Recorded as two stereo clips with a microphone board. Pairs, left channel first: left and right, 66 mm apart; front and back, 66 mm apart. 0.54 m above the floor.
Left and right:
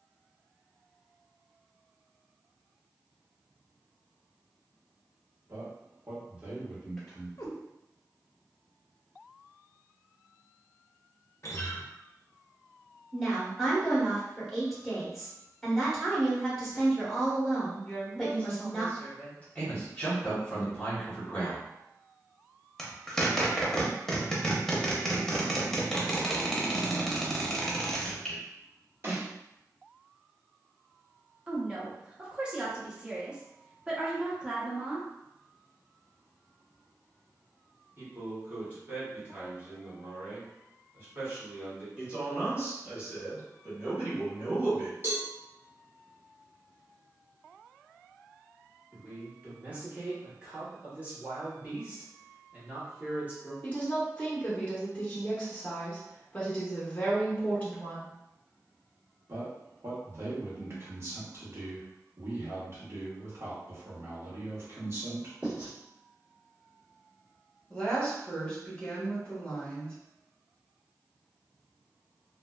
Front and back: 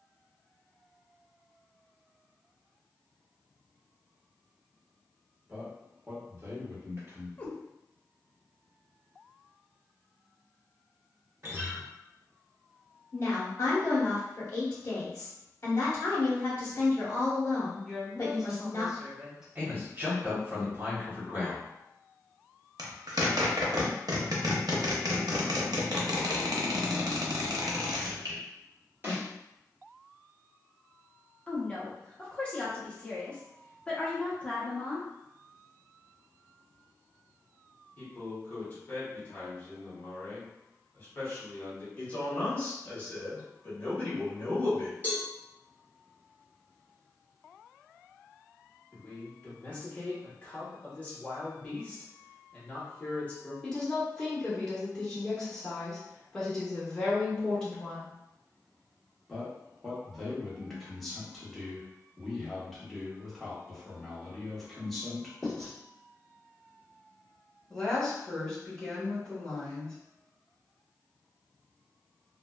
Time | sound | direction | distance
5.5 | a man speaking | 105° right | 1.2 m
7.4 | a cat meowing | 55° left | 0.5 m
11.4 | a guitar | 130° left | 0.5 m
13.1 | a woman speaking | straight ahead | 0.9 m
17.8 | a woman speaking | 110° left | 0.8 m
19.6 | a man speaking | 145° left | 1.3 m
22.8 | a zipper | 170° left | 0.6 m
29.0 | a snare drum | 130° right | 1.2 m
31.5 | a woman speaking | 40° right | 0.7 m
38.0 | a man speaking | 50° right | 1.6 m
42.0 | a man speaking | 45° right | 1.3 m
45.0 | a cowbell | 55° right | 1.2 m
48.9 | a man speaking | 50° right | 1.2 m
53.6 | a woman speaking | 65° left | 0.7 m
59.3 | a man speaking | 90° right | 1.0 m
65.4 | writing | 75° right | 1.4 m
67.7 | a woman speaking | 60° left | 1.2 m